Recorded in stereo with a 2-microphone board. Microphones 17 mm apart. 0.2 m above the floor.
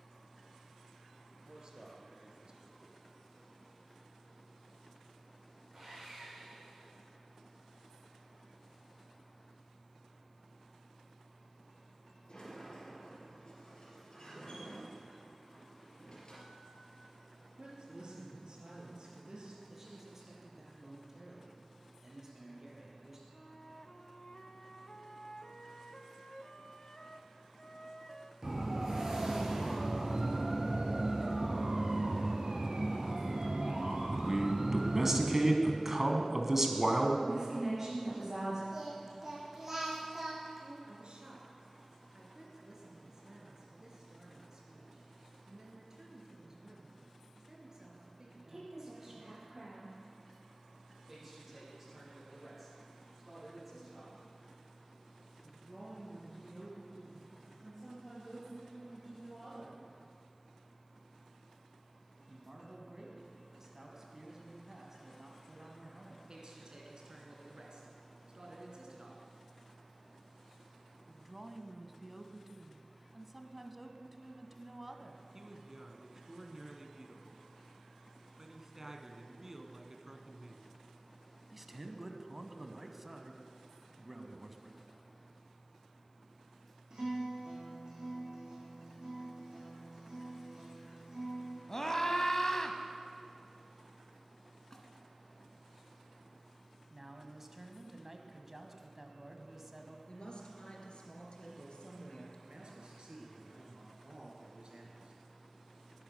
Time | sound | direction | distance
1.3 | a man speaking | 45° right (ahead or behind) | 3 m
5.7 | sawing | 15° right (ahead or behind) | 7.5 m
12.3 | a sliding door | 45° left (ahead or behind) | 5 m
17.6 | a woman speaking | 55° right (ahead or behind) | 5 m
19.7 | a man speaking | 20° right (ahead or behind) | 4.5 m
23.3 | a flute | 30° left (ahead or behind) | 0.7 m
28.4 | a siren | 30° right (ahead or behind) | 4.5 m
34.1 | a man speaking | 20° right (ahead or behind) | 2 m
37.2 | a woman speaking | 15° right (ahead or behind) | 5 m
38.7 | singing | 20° right (ahead or behind) | 4.5 m
40.9 | a woman speaking | 65° right (ahead or behind) | 3.5 m
42.4 | a woman speaking | 30° right (ahead or behind) | 4.5 m
48.5 | a woman speaking | 25° right (ahead or behind) | 6 m
51.1 | a man speaking | 15° right (ahead or behind) | 8 m
55.4 | a woman speaking | 10° left (ahead or behind) | 4 m
62.3 | a man speaking | 25° right (ahead or behind) | 1.7 m
66.3 | a man speaking | 45° right (ahead or behind) | 3 m
71.1 | a woman speaking | 5° right (ahead or behind) | 1.2 m
75.3 | a man speaking | 25° right (ahead or behind) | 1.5 m
81.5 | a man speaking | 10° right (ahead or behind) | 1.3 m
86.9 | a guitar | 40° right (ahead or behind) | 6 m
91.7 | a scream | 25° left (ahead or behind) | 1.0 m
94.7 | a splash | 25° left (ahead or behind) | 1.8 m
96.9 | a man speaking | 20° right (ahead or behind) | 1.2 m
100.1 | a woman speaking | 60° left (ahead or behind) | 3.5 m
102.5 | a man speaking | 60° right (ahead or behind) | 4 m